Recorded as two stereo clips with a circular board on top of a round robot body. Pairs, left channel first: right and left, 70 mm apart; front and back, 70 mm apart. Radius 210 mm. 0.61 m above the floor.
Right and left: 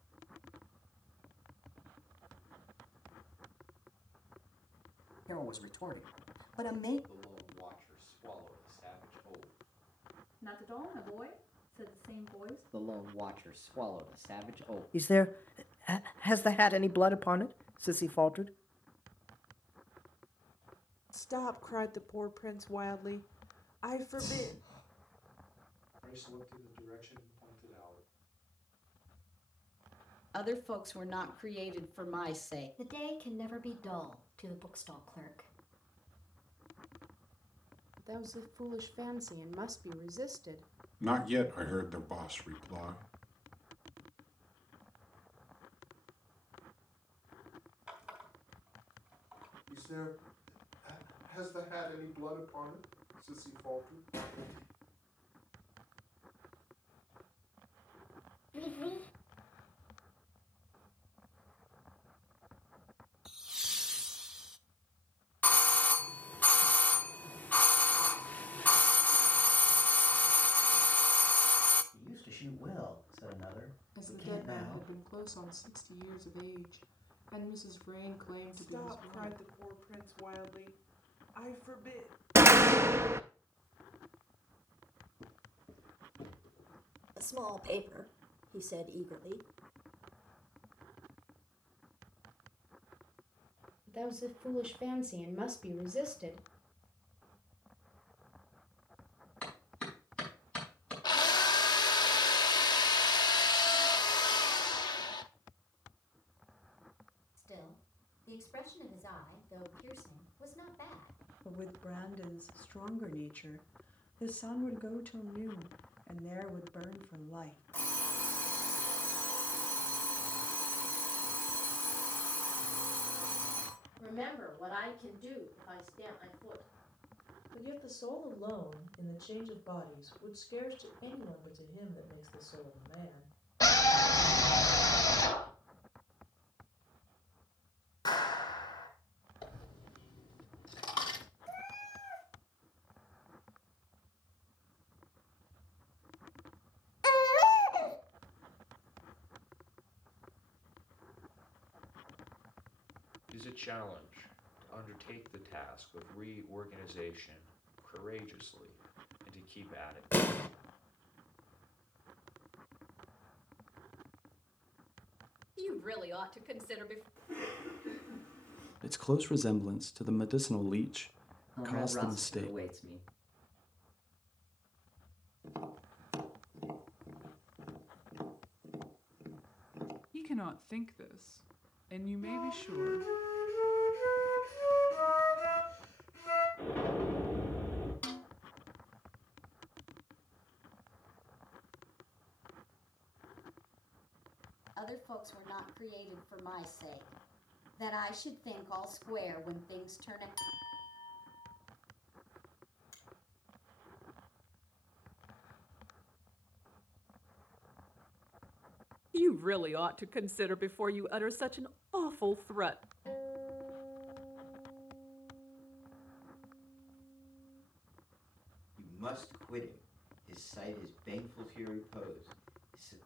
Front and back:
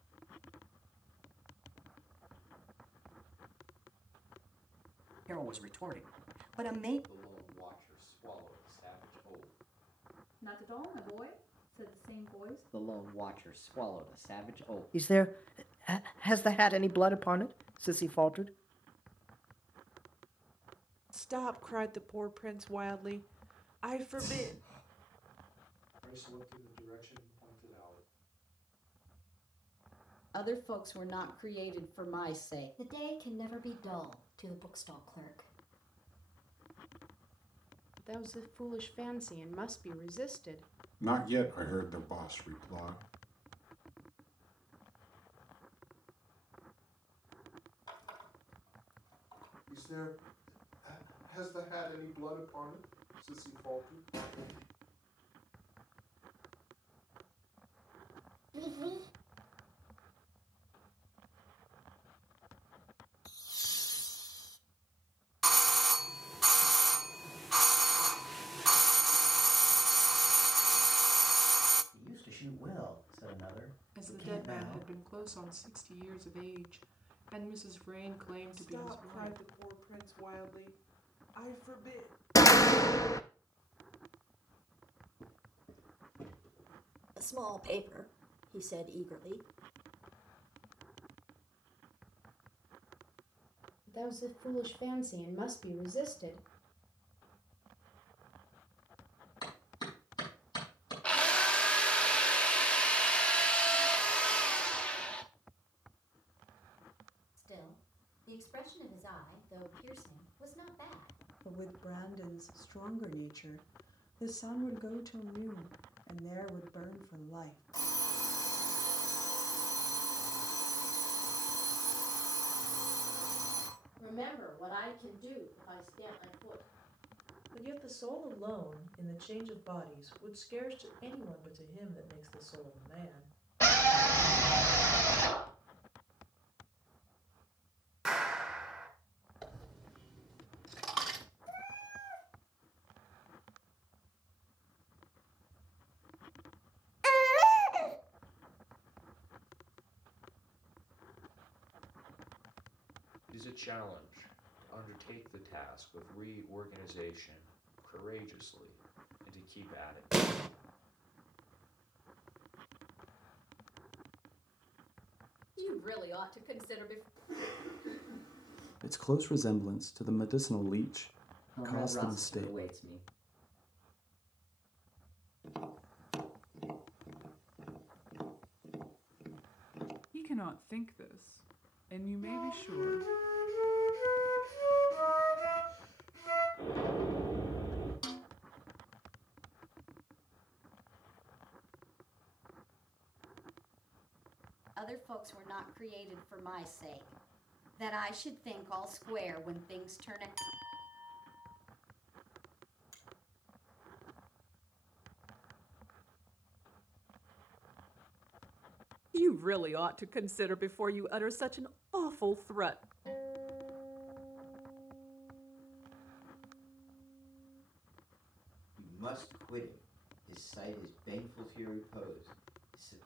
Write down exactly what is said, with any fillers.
Harold was retorting, but a mate... The lone watcher swallowed a savage oath. Not at all, my boy, said the same voice. The lone watcher swallowed a savage oath. Is there... has the hat any blood upon it? Sissy faltered. Stop, cried the poor prince wildly. I forbid... Grace looked in the direction pointed out. Other folks were not created for my sake. The day can never be dull to the bookstall clerk. That was a foolish fancy and must be resisted. Not yet, I heard the boss reply. Is there... has the hat any blood upon it? Sissy faltered. Mm-hmm. You used to shoot well, said another. As the dead man had been close on sixty years of age, and Missus Vrain claimed to be his wife. Stop, cried the poor prince wildly. I forbid. A small paper, he said eagerly. That was a foolish fancy and must be resisted. Still, the expression of his eye, though piercing, was not bad. But with Brandon's stronger nature, the sun would go till noon, and there would burn for life. Remember what I can do if I stamp my foot. But yet the soul alone, in the change of bodies, would scarce to anyone but to him that makes the soul of man. It is a challenge to undertake the task of reorganization courageously and to keep at it. You really ought to consider before. Its close resemblance to the medicinal leech caused the mistake. Awaits me. You cannot think this, and you may be sure. Other folks were not created for my sake. That I should think all square when things turn out. You really ought to consider before you utter such an awful threat. You must quit it. His sight is baneful to your repose. His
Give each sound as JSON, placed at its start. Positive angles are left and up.
{"t": 5.3, "sound": "a man speaking", "azimuth_deg": -105, "distance_m": 1.4}
{"t": 7.1, "sound": "a man speaking", "azimuth_deg": -15, "distance_m": 5.0}
{"t": 10.4, "sound": "a woman speaking", "azimuth_deg": -30, "distance_m": 6.0}
{"t": 12.7, "sound": "a man speaking", "azimuth_deg": 40, "distance_m": 1.1}
{"t": 14.9, "sound": "a man speaking", "azimuth_deg": -50, "distance_m": 0.7}
{"t": 21.1, "sound": "a woman speaking", "azimuth_deg": -100, "distance_m": 0.9}
{"t": 24.1, "sound": "breathing", "azimuth_deg": -60, "distance_m": 1.7}
{"t": 26.0, "sound": "a man speaking", "azimuth_deg": -15, "distance_m": 5.0}
{"t": 30.3, "sound": "a woman speaking", "azimuth_deg": 0, "distance_m": 1.7}
{"t": 32.8, "sound": "a woman speaking", "azimuth_deg": -20, "distance_m": 2.0}
{"t": 38.0, "sound": "a woman speaking", "azimuth_deg": 75, "distance_m": 1.0}
{"t": 41.0, "sound": "a man speaking", "azimuth_deg": 5, "distance_m": 1.7}
{"t": 47.9, "sound": "a running tap", "azimuth_deg": 15, "distance_m": 3.0}
{"t": 49.7, "sound": "a man speaking", "azimuth_deg": -35, "distance_m": 5.5}
{"t": 54.1, "sound": "a squeak", "azimuth_deg": -35, "distance_m": 5.0}
{"t": 58.5, "sound": "a child speaking", "azimuth_deg": -160, "distance_m": 0.6}
{"t": 63.2, "sound": "laughter", "azimuth_deg": 10, "distance_m": 1.0}
{"t": 65.4, "sound": "a doorbell", "azimuth_deg": -90, "distance_m": 0.9}
{"t": 71.9, "sound": "a man speaking", "azimuth_deg": -35, "distance_m": 4.5}
{"t": 74.0, "sound": "a woman speaking", "azimuth_deg": -95, "distance_m": 2.5}
{"t": 78.5, "sound": "a woman speaking", "azimuth_deg": -30, "distance_m": 3.0}
{"t": 82.3, "sound": "a door slam", "azimuth_deg": 40, "distance_m": 0.6}
{"t": 85.2, "sound": "footsteps", "azimuth_deg": 50, "distance_m": 0.9}
{"t": 87.2, "sound": "a woman speaking", "azimuth_deg": 110, "distance_m": 1.1}
{"t": 93.9, "sound": "a woman speaking", "azimuth_deg": 15, "distance_m": 4.5}
{"t": 99.4, "sound": "a clap", "azimuth_deg": -15, "distance_m": 5.0}
{"t": 101.0, "sound": "a drill", "azimuth_deg": -75, "distance_m": 0.8}
{"t": 107.4, "sound": "a woman speaking", "azimuth_deg": -40, "distance_m": 4.5}
{"t": 111.5, "sound": "a woman speaking", "azimuth_deg": -25, "distance_m": 1.8}
{"t": 117.7, "sound": "an alarm clock", "azimuth_deg": -30, "distance_m": 7.0}
{"t": 124.0, "sound": "a woman speaking", "azimuth_deg": -10, "distance_m": 5.5}
{"t": 127.5, "sound": "a woman speaking", "azimuth_deg": -80, "distance_m": 2.0}
{"t": 133.6, "sound": "a scream", "azimuth_deg": -50, "distance_m": 4.0}
{"t": 138.1, "sound": "a clap", "azimuth_deg": -95, "distance_m": 3.0}
{"t": 139.4, "sound": "a dropped coin", "azimuth_deg": -85, "distance_m": 0.5}
{"t": 141.5, "sound": "a cat meowing", "azimuth_deg": 0, "distance_m": 1.8}
{"t": 147.0, "sound": "a baby crying", "azimuth_deg": -85, "distance_m": 0.9}
{"t": 153.3, "sound": "a man speaking", "azimuth_deg": -20, "distance_m": 2.5}
{"t": 160.1, "sound": "an explosion", "azimuth_deg": -105, "distance_m": 1.2}
{"t": 165.6, "sound": "a woman speaking", "azimuth_deg": 10, "distance_m": 2.5}
{"t": 167.2, "sound": "a cough", "azimuth_deg": -20, "distance_m": 7.0}
{"t": 168.8, "sound": "a man speaking", "azimuth_deg": -5, "distance_m": 0.8}
{"t": 171.6, "sound": "a man speaking", "azimuth_deg": 0, "distance_m": 7.5}
{"t": 175.4, "sound": "tapping", "azimuth_deg": 95, "distance_m": 1.1}
{"t": 180.1, "sound": "a woman speaking", "azimuth_deg": -20, "distance_m": 1.0}
{"t": 182.2, "sound": "a flute", "azimuth_deg": -30, "distance_m": 5.5}
{"t": 186.6, "sound": "an explosion", "azimuth_deg": -20, "distance_m": 5.5}
{"t": 188.0, "sound": "a snare drum", "azimuth_deg": -20, "distance_m": 1.0}
{"t": 194.8, "sound": "a woman speaking", "azimuth_deg": -95, "distance_m": 2.0}
{"t": 200.4, "sound": "a clink", "azimuth_deg": -100, "distance_m": 1.6}
{"t": 202.9, "sound": "a finger snap", "azimuth_deg": -40, "distance_m": 3.5}
{"t": 209.1, "sound": "a woman speaking", "azimuth_deg": 140, "distance_m": 0.6}
{"t": 213.1, "sound": "a guitar", "azimuth_deg": -30, "distance_m": 3.0}
{"t": 218.8, "sound": "a man speaking", "azimuth_deg": -5, "distance_m": 6.0}